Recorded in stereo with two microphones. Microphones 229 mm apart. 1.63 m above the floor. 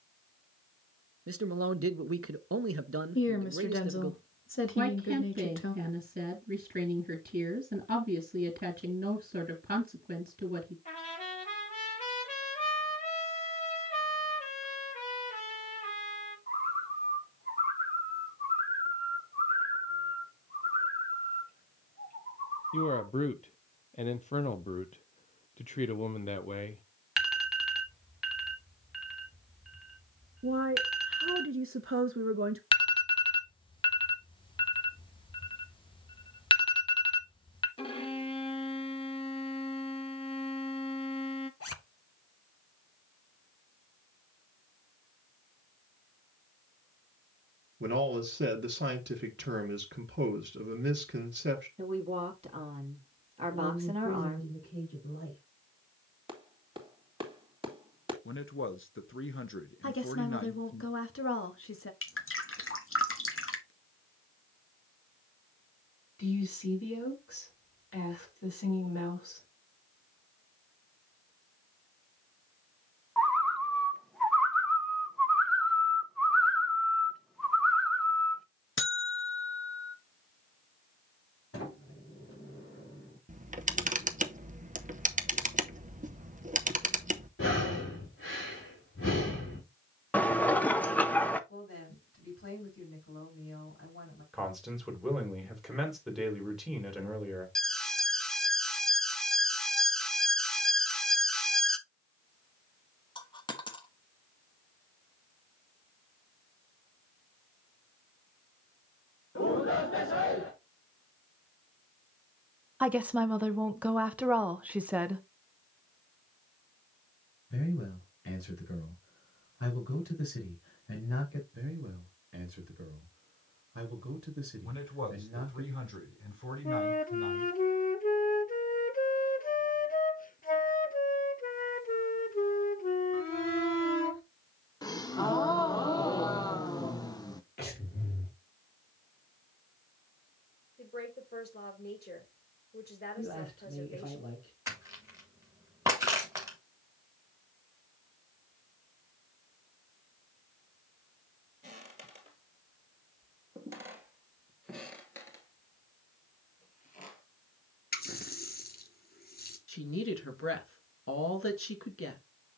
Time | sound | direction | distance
1.3 | a man speaking | 75° right (ahead or behind) | 0.6 m
3.1 | a woman speaking | 65° left (ahead or behind) | 1.6 m
4.8 | a woman speaking | 40° right (ahead or behind) | 2.5 m
10.8 | a trumpet | 30° left (ahead or behind) | 3.5 m
16.5 | a bird | 40° left (ahead or behind) | 4.5 m
22.7 | a man speaking | 30° left (ahead or behind) | 0.5 m
27.2 | an alarm | centre (ahead or behind) | 1.4 m
30.4 | a woman speaking | 65° right (ahead or behind) | 0.6 m
32.7 | an alarm | 20° left (ahead or behind) | 0.7 m
37.8 | a violin | 25° left (ahead or behind) | 0.8 m
41.6 | a zipper | 90° left | 0.7 m
47.8 | a man speaking | 50° right (ahead or behind) | 1.0 m
51.8 | a woman speaking | 25° right (ahead or behind) | 1.6 m
53.5 | a woman speaking | 85° left | 4 m
56.3 | a clap | 20° right (ahead or behind) | 2 m
58.2 | a man speaking | 60° left (ahead or behind) | 0.8 m
59.8 | a woman speaking | 70° left (ahead or behind) | 1.2 m
62.0 | dripping | 65° left (ahead or behind) | 1.2 m
66.2 | a woman speaking | 80° left | 3.5 m
73.2 | a bird | centre (ahead or behind) | 1.0 m
78.8 | a buzzer | 60° left (ahead or behind) | 0.8 m
81.5 | a sliding door | 80° left | 3 m
83.3 | a camera shutter | 35° right (ahead or behind) | 0.7 m
87.4 | breathing | 70° left (ahead or behind) | 5.5 m
90.1 | dishes clattering | 5° left (ahead or behind) | 0.6 m
91.5 | a woman speaking | 75° left (ahead or behind) | 5.5 m
94.3 | a man speaking | centre (ahead or behind) | 3 m
97.5 | an alarm | centre (ahead or behind) | 0.7 m
103.2 | a dropped coin | 20° left (ahead or behind) | 1.1 m
109.3 | a shout | 65° left (ahead or behind) | 1.0 m
112.8 | a woman speaking | 5° right (ahead or behind) | 0.8 m
117.5 | a man speaking | 80° left | 4.5 m
121.5 | a man speaking | 60° right (ahead or behind) | 1.5 m
124.6 | a man speaking | 65° left (ahead or behind) | 6 m
126.7 | a flute | 35° left (ahead or behind) | 0.5 m
133.1 | a shout | 65° left (ahead or behind) | 6 m
134.8 | a gasp | 15° left (ahead or behind) | 0.6 m
137.6 | breathing | 45° left (ahead or behind) | 2 m
140.8 | a woman speaking | 45° left (ahead or behind) | 3 m
143.2 | a man speaking | 85° left | 3 m
144.7 | crushing | 15° right (ahead or behind) | 2.5 m
151.6 | footsteps | 35° right (ahead or behind) | 2.5 m
157.9 | a running tap | 45° left (ahead or behind) | 1.0 m
159.7 | a woman speaking | 70° left (ahead or behind) | 1.5 m